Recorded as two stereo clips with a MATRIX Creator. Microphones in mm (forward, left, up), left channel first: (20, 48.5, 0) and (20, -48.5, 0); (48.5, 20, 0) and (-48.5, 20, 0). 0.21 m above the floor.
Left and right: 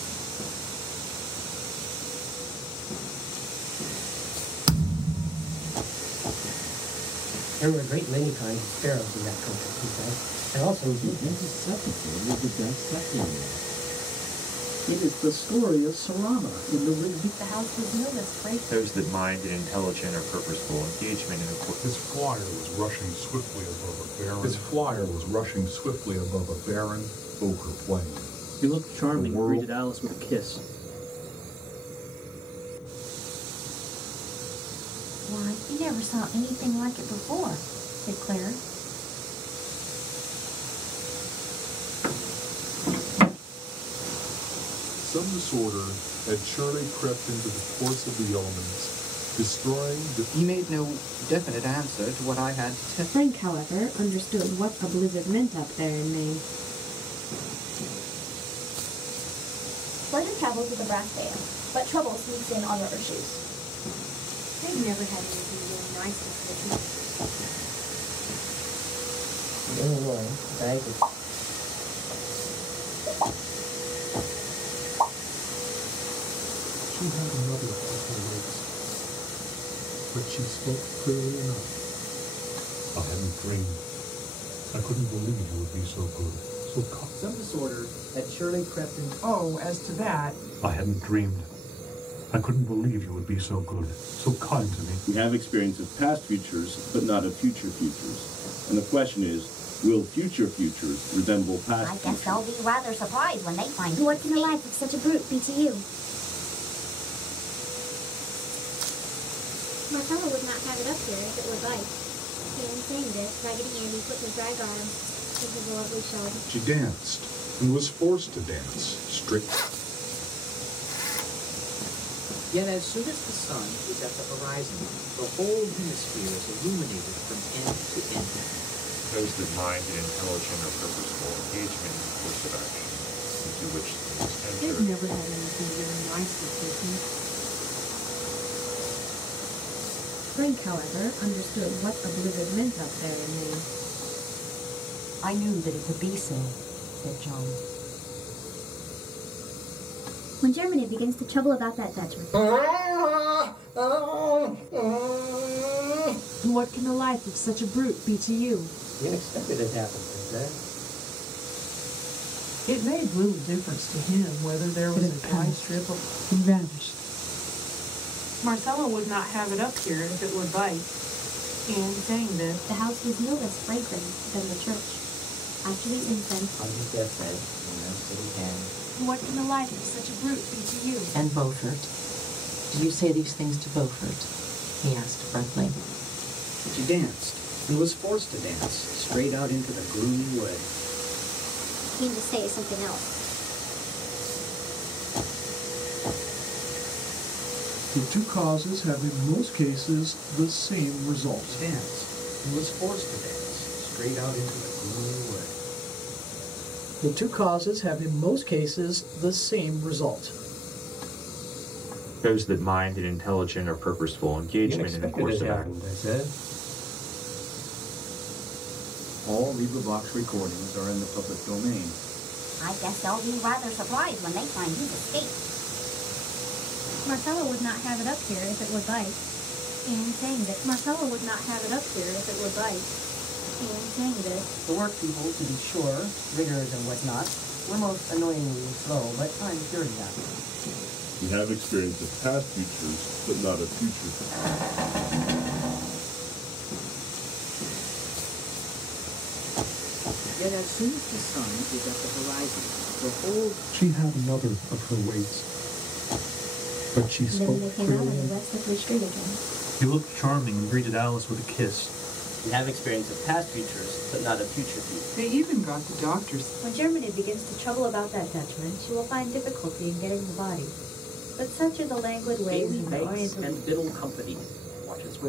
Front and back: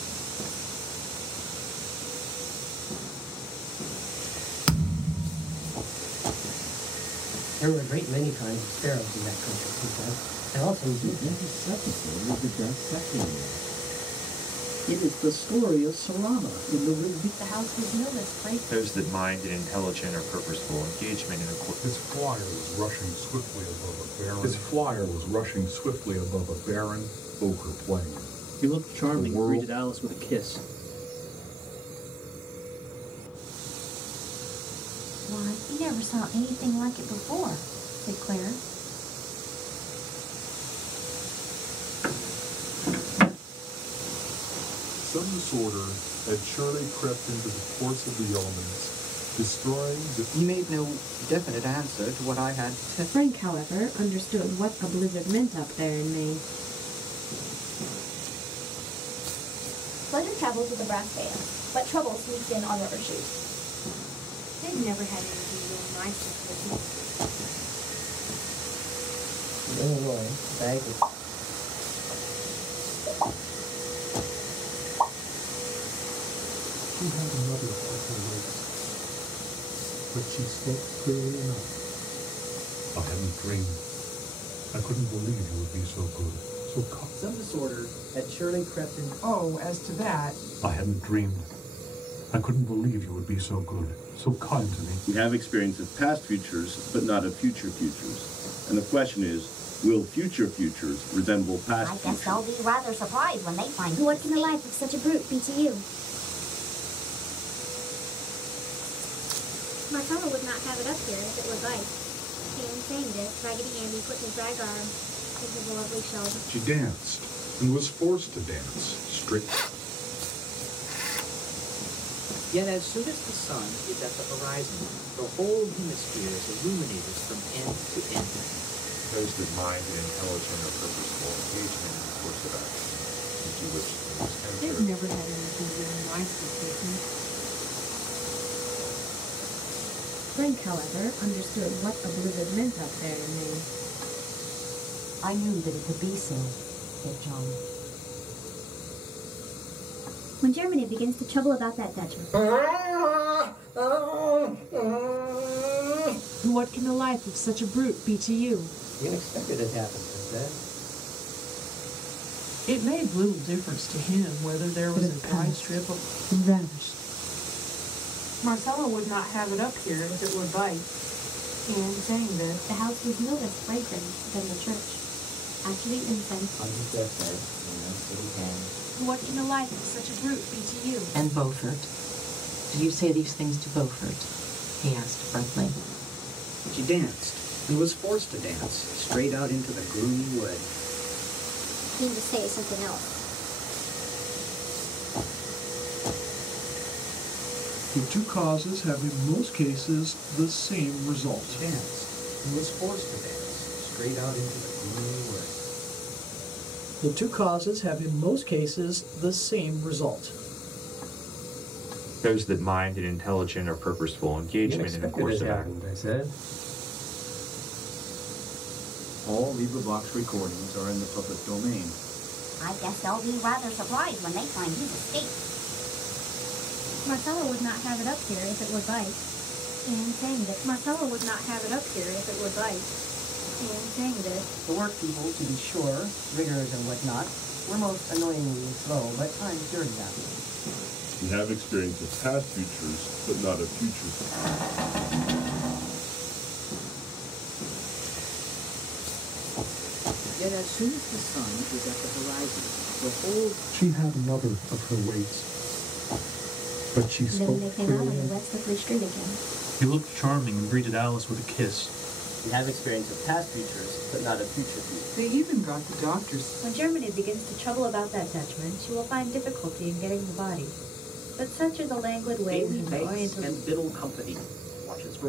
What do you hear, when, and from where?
4.7 s a thud: 75° right, 0.6 m
7.6 s a man speaking: 50° right, 1.1 m
10.8 s a man speaking: 135° right, 3 m
14.9 s a man speaking: 140° right, 2.5 m
17.4 s a woman speaking: 60° right, 1.3 m
18.7 s a man speaking: 90° right, 1.0 m
21.8 s a man speaking: 170° right, 1.1 m
24.4 s a man speaking: 125° right, 2.5 m
28.6 s a man speaking: 140° right, 2.5 m
35.3 s a woman speaking: 45° right, 1.1 m
42.0 s a drawer: 100° right, 2.5 m
45.0 s a man speaking: 120° right, 1.8 m
50.3 s a man speaking: 145° right, 1.1 m
53.1 s a woman speaking: 135° right, 3 m
60.1 s a woman speaking: 65° right, 1.7 m
64.6 s a woman speaking: 90° right, 2.0 m
69.7 s a man speaking: 125° right, 2.5 m
71.0 s a pop: 95° right, 2.0 m
76.9 s a man speaking: 175° right, 1.5 m
82.9 s a man speaking: 105° right, 3 m
87.1 s a man speaking: 95° right, 1.8 m
89.2 s a woman speaking: 35° right, 1.3 m
90.6 s a man speaking: 35° right, 1.1 m
95.1 s a man speaking: 95° right, 2.5 m
101.8 s a woman speaking: 150° left, 1.4 m
104.0 s a woman speaking: 135° right, 1.0 m
109.9 s a woman speaking: 95° right, 2 m
116.5 s a man speaking: 115° right, 2 m
119.5 s keys jangling: 75° left, 0.9 m
122.5 s a man speaking: 110° right, 2.5 m
129.1 s a man speaking: 170° right, 1.3 m
134.6 s a woman speaking: 120° right, 1.4 m
140.4 s a woman speaking: 135° right, 3 m
145.2 s a woman speaking: 175° left, 1.2 m
150.4 s a woman speaking: 140° right, 2.5 m
152.3 s crying: 110° right, 2.5 m
156.4 s a woman speaking: 105° left, 1.6 m
159.0 s a man speaking: 120° right, 1.9 m
162.7 s a woman speaking: 85° left, 1.0 m
164.9 s a woman speaking: 30° left, 1.1 m
168.4 s a woman speaking: 25° right, 1.1 m
172.7 s a woman speaking: 120° right, 1.7 m
176.6 s a man speaking: 130° right, 2.0 m
179.0 s a woman speaking: 125° right, 1.6 m
181.1 s a woman speaking: 100° right, 2 m
186.7 s a man speaking: 105° right, 1.8 m
191.9 s a woman speaking: 140° right, 2 m
197.9 s a man speaking: 85° right, 2 m
201.4 s a man speaking: 155° right, 1.5 m
207.0 s a man speaking: 130° right, 1.9 m
212.2 s a man speaking: 105° right, 1.4 m
214.7 s a man speaking: 155° right, 1.6 m
219.3 s a man speaking: 75° right, 2 m
222.6 s a woman speaking: 50° right, 1.0 m
227.1 s a woman speaking: 15° left, 1.1 m
230.6 s a woman speaking: 115° right, 2 m
234.7 s a man speaking: 95° left, 1.1 m
241.2 s a man speaking: 100° right, 3 m
244.3 s knocking: 55° right, 1.1 m
250.4 s a man speaking: 140° right, 2.5 m
253.7 s a man speaking: 140° right, 1.0 m
257.3 s a woman speaking: 100° right, 1.7 m
259.8 s a man speaking: 110° left, 1.0 m
262.4 s a man speaking: 5° right, 1.3 m
265.2 s a woman speaking: 155° right, 1.3 m
266.6 s a woman speaking: 125° left, 1.2 m
272.5 s a woman speaking: 105° right, 1.9 m